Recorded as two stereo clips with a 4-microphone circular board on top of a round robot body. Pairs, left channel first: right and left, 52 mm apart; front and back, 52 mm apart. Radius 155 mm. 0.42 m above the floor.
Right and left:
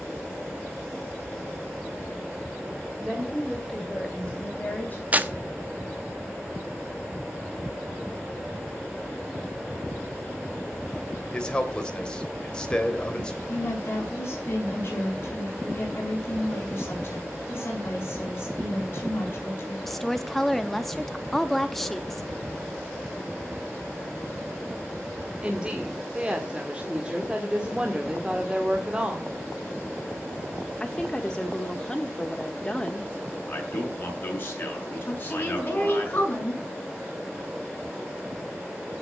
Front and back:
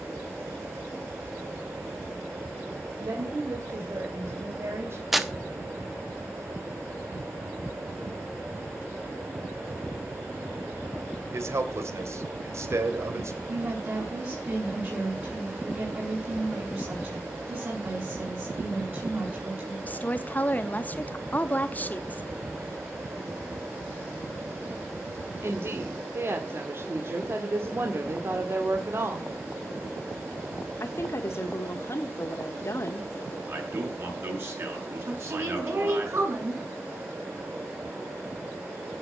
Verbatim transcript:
Then he lifted her into the marriage his helplessness instead of its. He had doubtless been a jerk to forget everything but the subject. This advice says either too much or too little. Stores color in Leicester all black shoes. Indeed, they had savage creatures that it is wonder they thought of their work at all. I think I deserve a little honey for what I've done. I don't want those scoundrels to find out what I... Very common.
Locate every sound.
3.0 s a woman speaking: 175° left, 3 m; by 5.0 s 140° right, 4.5 m
5.1 s tearing paper: 95° left, 1.4 m
11.3 s a man speaking: 160° right, 3 m
13.5 s a woman speaking: 135° right, 6 m
19.8 s a woman speaking: 5° right, 1.0 m
25.4 s a woman speaking: 160° left, 2 m
30.8 s a woman speaking: 10° right, 1.3 m
33.5 s a man speaking: 140° right, 8 m
35.1 s a woman speaking: 145° right, 7 m